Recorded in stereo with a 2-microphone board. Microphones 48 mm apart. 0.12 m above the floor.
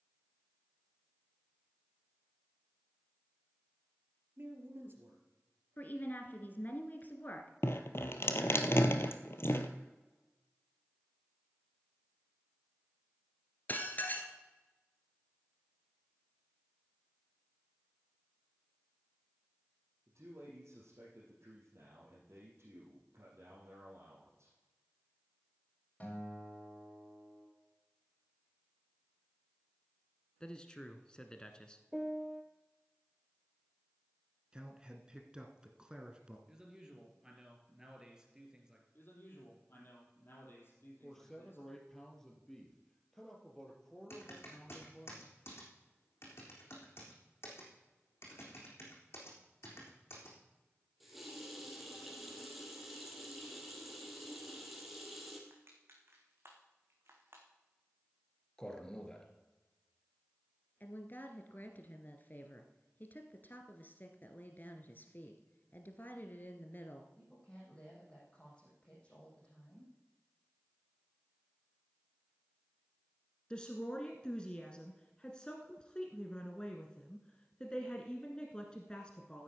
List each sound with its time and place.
4.4 s a woman speaking: 50° right (ahead or behind), 2.5 m
5.8 s a woman speaking: 40° left (ahead or behind), 1.6 m
7.6 s dripping: 60° left (ahead or behind), 1.0 m
13.7 s dishes clattering: 40° left (ahead or behind), 1.4 m
20.1 s a man speaking: 65° right (ahead or behind), 3.5 m
26.0 s a guitar: 30° left (ahead or behind), 6 m
30.4 s a man speaking: 20° left (ahead or behind), 1.1 m
31.9 s a piano: centre (ahead or behind), 0.8 m
34.5 s a man speaking: 20° right (ahead or behind), 1.3 m
36.5 s a man speaking: 15° right (ahead or behind), 2.5 m
39.0 s a man speaking: 50° left (ahead or behind), 4 m
41.0 s a man speaking: 10° left (ahead or behind), 2.5 m
44.1 s typing on a keyboard: 60° left (ahead or behind), 3.5 m
51.0 s a running tap: 5° right (ahead or behind), 3 m
55.5 s crushing: 55° right (ahead or behind), 2.5 m
58.6 s a man speaking: 15° left (ahead or behind), 2 m
60.8 s a woman speaking: 40° left (ahead or behind), 1.5 m
67.2 s a woman speaking: 25° left (ahead or behind), 6 m
73.5 s a woman speaking: 20° left (ahead or behind), 1.2 m